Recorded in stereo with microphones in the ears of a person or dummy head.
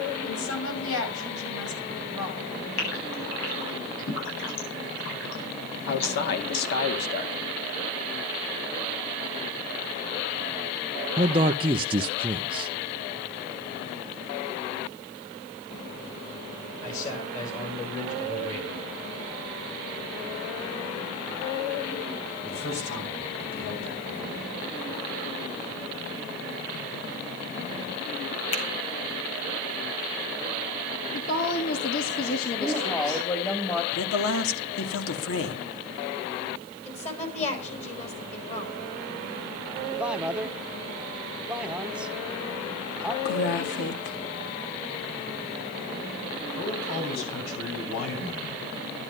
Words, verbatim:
some of the actions you must have involved. Outside, the sky was dark. How dark is this place? I sat as on the ridge of a wave. The first time I held that. The following was the disposition of his troops. Where young Mark, at the last, he felt afraid. In some of the actions you must have been wrong. Goodbye, Mother. Goodbye, Hans. Graphic. I would call this country Wyoming.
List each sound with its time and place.
0.2 s a woman speaking: 90° left, 6 m
2.8 s a gasp: 90° left, 8.5 m
5.9 s a man speaking: 55° left (ahead or behind), 2 m
11.2 s a man speaking: 30° right (ahead or behind), 0.7 m
16.8 s a man speaking: 40° left (ahead or behind), 6 m
22.4 s a man speaking: 65° left (ahead or behind), 8 m
28.5 s a finger snap: 35° left (ahead or behind), 1.9 m
31.1 s a woman speaking: 50° left (ahead or behind), 2.5 m
32.6 s a woman speaking: 15° left (ahead or behind), 2 m
33.9 s a man speaking: 80° left, 2.5 m
36.9 s a woman speaking: 35° left (ahead or behind), 4 m
39.9 s a man speaking: 5° right (ahead or behind), 1.1 m
43.2 s a woman speaking: 60° left (ahead or behind), 1.8 m
46.5 s a man speaking: 85° left, 9 m